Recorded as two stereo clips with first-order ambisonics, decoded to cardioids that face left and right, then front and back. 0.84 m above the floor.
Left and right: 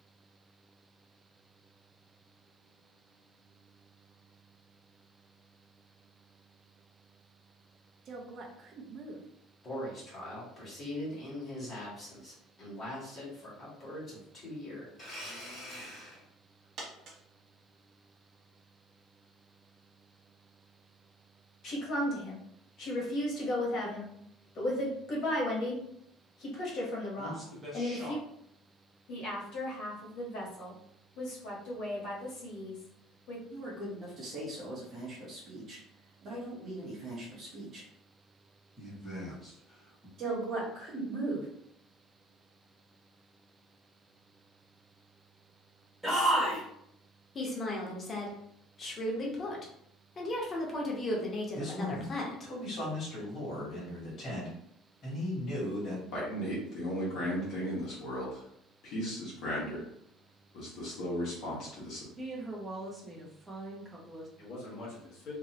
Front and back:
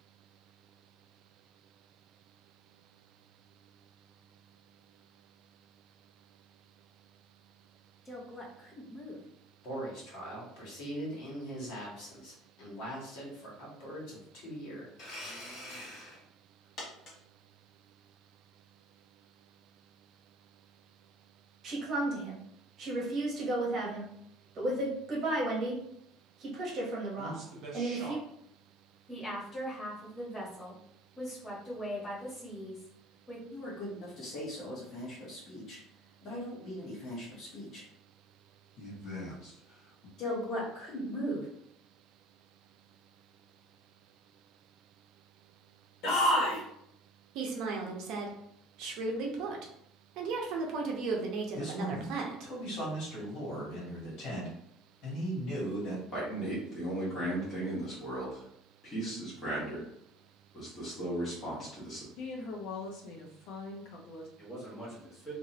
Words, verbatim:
Still, Gluck couldn't move. Borri's trial proceeded in his absence and lasted for upwards of two years. She clung to him. She refused to go without him. But with a "Goodbye, Wendy," he pushed her from the rock. The and in a few... The after half of the vessel was swept away by the seas. With you are good enough to say so as a fashion of speech, but I don't mean any fashion of speech. He advanced. Still, Gluck couldn't move. Die! He smiled and said, "Shrewdly put. And yet, from the point of view of the native this of another morning, planet." Toby saw Mister Lord enter the tent, and he knew that... Like Nate, the only grand thing in this world, peace is grander, was the slow response to this. He and her Wallace made a fine couple of... It wasn't much of a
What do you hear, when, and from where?
8.1 s a woman speaking: 70° right, 0.5 m
9.6 s a man speaking: 25° left, 1.5 m
14.9 s a blender: 30° left, 1.6 m
16.8 s a dropped coin: 45° right, 1.0 m
21.6 s a woman speaking: 130° left, 1.1 m
27.2 s a man speaking: 165° right, 1.2 m
29.1 s a woman speaking: 75° left, 1.4 m
33.5 s a man speaking: 45° right, 0.9 m
38.8 s a man speaking: 10° right, 1.6 m
40.2 s a woman speaking: 45° right, 1.4 m
46.0 s a shout: 5° right, 1.3 m
47.4 s a woman speaking: 155° left, 0.7 m
51.5 s a man speaking: 30° left, 1.8 m
56.1 s a man speaking: 60° left, 1.3 m
62.2 s a woman speaking: 5° right, 0.7 m
64.4 s a man speaking: 60° left, 1.6 m